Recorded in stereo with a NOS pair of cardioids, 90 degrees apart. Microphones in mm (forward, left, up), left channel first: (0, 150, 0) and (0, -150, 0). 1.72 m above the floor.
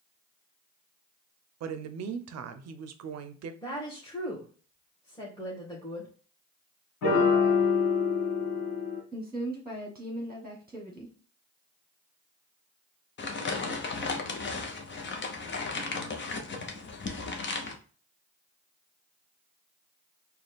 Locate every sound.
1.6 s a woman speaking: 60° right, 0.6 m
3.6 s a woman speaking: 10° left, 1.5 m
7.0 s a piano: 65° left, 1.8 m
9.1 s a woman speaking: 15° right, 1.2 m
13.2 s crumpling: 40° left, 0.8 m